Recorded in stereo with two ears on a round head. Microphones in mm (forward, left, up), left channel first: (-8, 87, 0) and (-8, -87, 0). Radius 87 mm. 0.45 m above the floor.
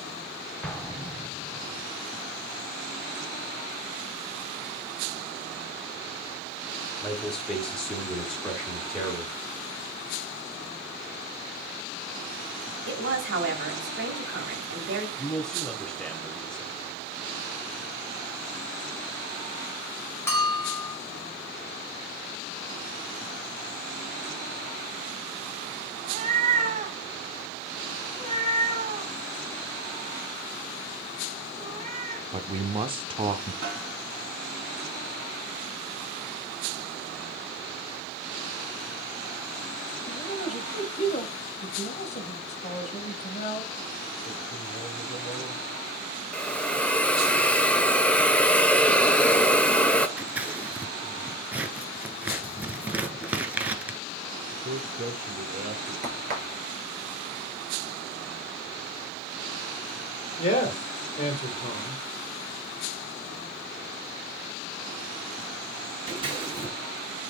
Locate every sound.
0.6 s an explosion: 5° left (ahead or behind), 1.2 m
7.0 s a man speaking: 5° left (ahead or behind), 2 m
12.9 s a woman speaking: 65° right (ahead or behind), 2.5 m
15.2 s a man speaking: 5° left (ahead or behind), 2 m
20.3 s a bell: 15° left (ahead or behind), 2.5 m
26.0 s a cat meowing: 40° right (ahead or behind), 1.7 m
32.3 s a man speaking: 30° right (ahead or behind), 0.7 m
33.6 s a snare drum: 50° right (ahead or behind), 3 m
40.1 s a man speaking: 40° left (ahead or behind), 2.5 m
46.3 s a hiss: 5° left (ahead or behind), 0.7 m
50.2 s scissors: 10° right (ahead or behind), 1.1 m
54.5 s a man speaking: 45° right (ahead or behind), 1.8 m
56.0 s a crack: 45° right (ahead or behind), 5.5 m
60.4 s a man speaking: 35° left (ahead or behind), 1.7 m
66.1 s scissors: 30° right (ahead or behind), 4 m